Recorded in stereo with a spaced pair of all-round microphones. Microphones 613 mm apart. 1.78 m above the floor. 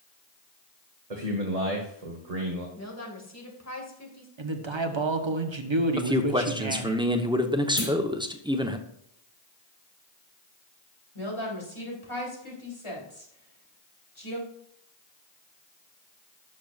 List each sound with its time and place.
1.1 s a man speaking: 80° right, 1.3 m
2.8 s a woman speaking: 25° left (ahead or behind), 2 m
4.4 s a man speaking: 45° right (ahead or behind), 1.0 m
6.0 s a man speaking: 10° right (ahead or behind), 0.9 m
7.8 s a clunk: 55° right (ahead or behind), 4 m
11.2 s a woman speaking: 50° left (ahead or behind), 3.5 m